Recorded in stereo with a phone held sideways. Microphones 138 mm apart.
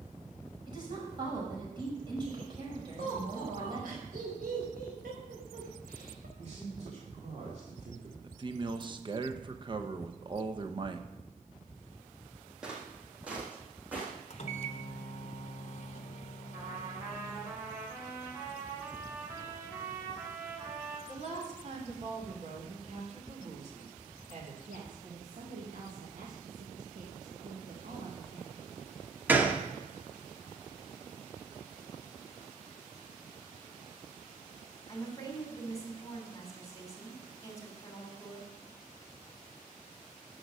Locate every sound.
0.7 s a woman speaking: 30° right (ahead or behind), 5.5 m
3.0 s laughter: 85° right, 4.5 m
6.4 s a man speaking: 50° right (ahead or behind), 2.5 m
8.2 s a man speaking: 35° right (ahead or behind), 0.9 m
12.6 s footsteps: 5° right (ahead or behind), 2.5 m; by 14.1 s 10° right (ahead or behind), 3.5 m
14.3 s a microwave: 50° left (ahead or behind), 0.9 m
16.5 s a trumpet: 20° right (ahead or behind), 4.5 m
21.1 s a woman speaking: 50° right (ahead or behind), 3 m
24.7 s a woman speaking: 65° right (ahead or behind), 1.6 m
29.3 s a gunshot: 10° right (ahead or behind), 1.2 m
34.9 s a woman speaking: 25° left (ahead or behind), 3 m